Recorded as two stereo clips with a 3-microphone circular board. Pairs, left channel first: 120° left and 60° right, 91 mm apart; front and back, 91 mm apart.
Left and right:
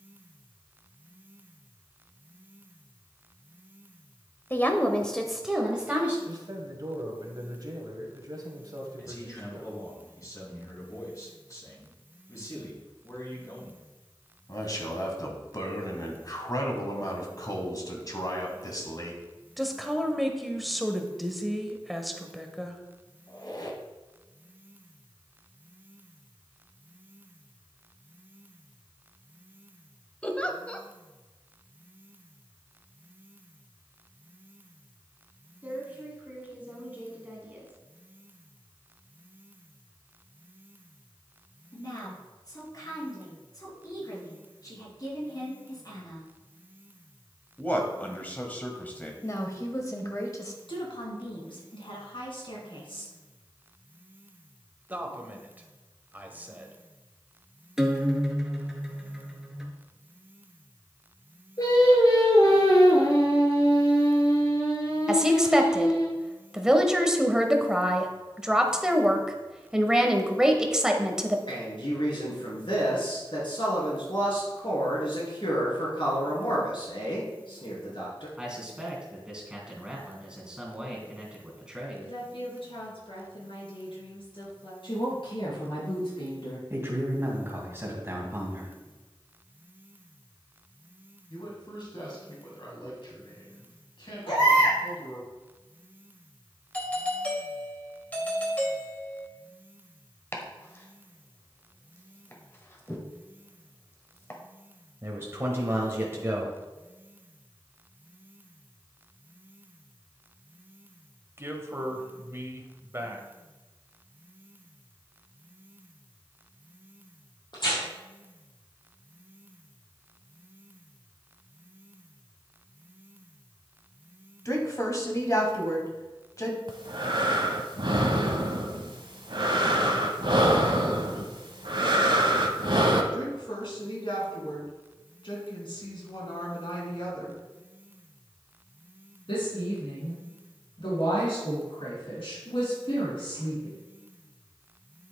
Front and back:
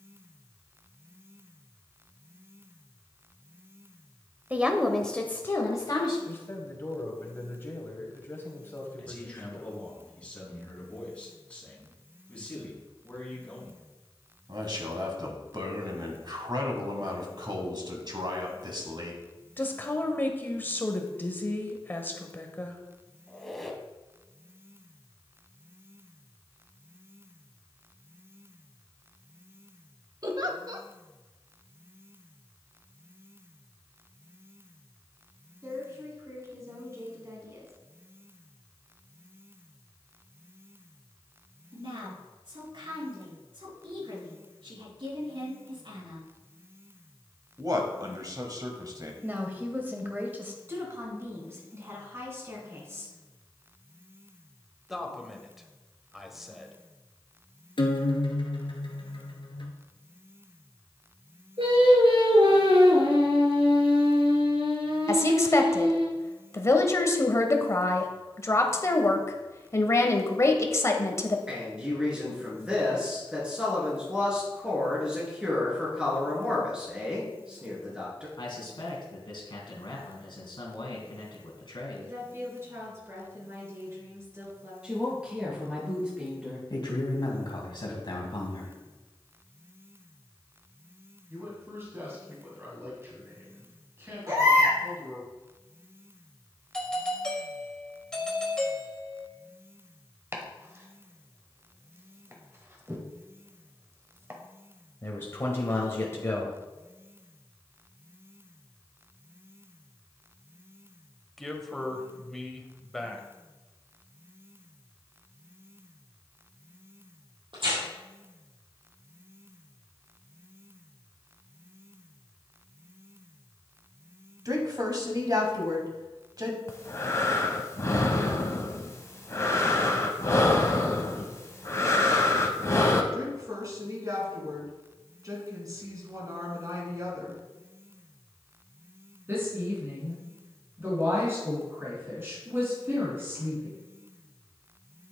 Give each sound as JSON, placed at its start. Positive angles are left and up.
{"t": 4.5, "sound": "a woman speaking", "azimuth_deg": 135, "distance_m": 0.9}
{"t": 6.3, "sound": "a man speaking", "azimuth_deg": -55, "distance_m": 1.9}
{"t": 9.0, "sound": "a man speaking", "azimuth_deg": 75, "distance_m": 3.0}
{"t": 14.5, "sound": "a man speaking", "azimuth_deg": 160, "distance_m": 1.8}
{"t": 19.6, "sound": "a woman speaking", "azimuth_deg": 30, "distance_m": 1.0}
{"t": 23.3, "sound": "a squeak", "azimuth_deg": 90, "distance_m": 1.2}
{"t": 30.2, "sound": "a giggle", "azimuth_deg": -165, "distance_m": 0.8}
{"t": 35.6, "sound": "a woman speaking", "azimuth_deg": -130, "distance_m": 2.0}
{"t": 41.7, "sound": "a woman speaking", "azimuth_deg": 165, "distance_m": 4.5}
{"t": 47.6, "sound": "a man speaking", "azimuth_deg": -175, "distance_m": 1.5}
{"t": 49.2, "sound": "a woman speaking", "azimuth_deg": 130, "distance_m": 1.1}
{"t": 50.7, "sound": "a woman speaking", "azimuth_deg": 120, "distance_m": 3.0}
{"t": 54.9, "sound": "a man speaking", "azimuth_deg": -95, "distance_m": 1.1}
{"t": 57.8, "sound": "a guitar", "azimuth_deg": 25, "distance_m": 1.4}
{"t": 61.6, "sound": "singing", "azimuth_deg": 165, "distance_m": 2.5}
{"t": 65.1, "sound": "a woman speaking", "azimuth_deg": 20, "distance_m": 1.1}
{"t": 71.5, "sound": "a man speaking", "azimuth_deg": 100, "distance_m": 4.0}
{"t": 78.4, "sound": "a man speaking", "azimuth_deg": 20, "distance_m": 3.0}
{"t": 82.0, "sound": "a woman speaking", "azimuth_deg": 120, "distance_m": 4.0}
{"t": 84.8, "sound": "a woman speaking", "azimuth_deg": 100, "distance_m": 4.5}
{"t": 86.7, "sound": "a man speaking", "azimuth_deg": 0, "distance_m": 2.5}
{"t": 91.3, "sound": "a man speaking", "azimuth_deg": 125, "distance_m": 2.0}
{"t": 94.3, "sound": "a baby crying", "azimuth_deg": 130, "distance_m": 4.5}
{"t": 96.7, "sound": "a doorbell", "azimuth_deg": 70, "distance_m": 2.0}
{"t": 100.3, "sound": "chopping", "azimuth_deg": 155, "distance_m": 1.3}
{"t": 105.0, "sound": "a man speaking", "azimuth_deg": -30, "distance_m": 1.3}
{"t": 111.4, "sound": "a man speaking", "azimuth_deg": -85, "distance_m": 1.3}
{"t": 117.5, "sound": "tearing paper", "azimuth_deg": 155, "distance_m": 4.5}
{"t": 124.5, "sound": "a woman speaking", "azimuth_deg": 160, "distance_m": 1.8}
{"t": 126.7, "sound": "breathing", "azimuth_deg": -55, "distance_m": 0.9}
{"t": 133.1, "sound": "a woman speaking", "azimuth_deg": 135, "distance_m": 3.5}
{"t": 139.3, "sound": "a woman speaking", "azimuth_deg": 120, "distance_m": 4.0}